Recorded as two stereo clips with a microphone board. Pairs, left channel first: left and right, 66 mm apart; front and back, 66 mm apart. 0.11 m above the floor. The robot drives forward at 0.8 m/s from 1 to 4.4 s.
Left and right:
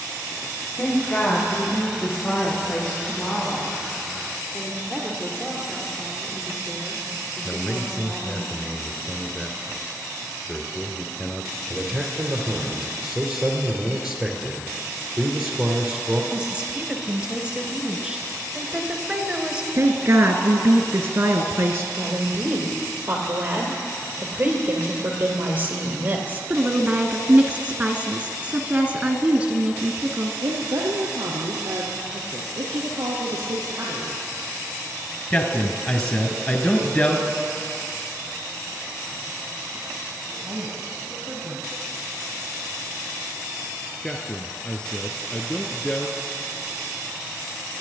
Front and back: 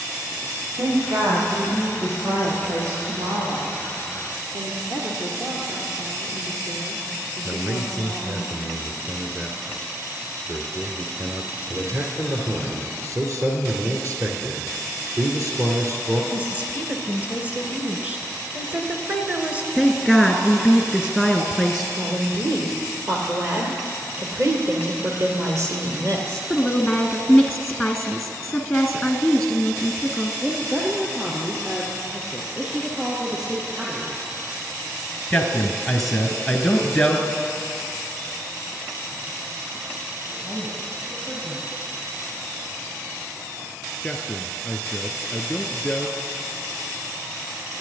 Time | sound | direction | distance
0.8 | a woman speaking | 145° left | 4.5 m
4.5 | a woman speaking | 175° left | 2.5 m
7.4 | a man speaking | 145° left | 1.4 m
11.7 | a man speaking | 170° right | 2 m
16.3 | a woman speaking | 145° right | 1.2 m
19.8 | a woman speaking | 100° right | 1.7 m
22.0 | a woman speaking | 145° right | 2.5 m
26.5 | a woman speaking | 75° right | 1.1 m
30.4 | a woman speaking | 105° right | 3.5 m
35.3 | a man speaking | 80° left | 1.5 m
40.3 | a woman speaking | 125° right | 3.5 m
44.0 | a man speaking | 40° left | 1.5 m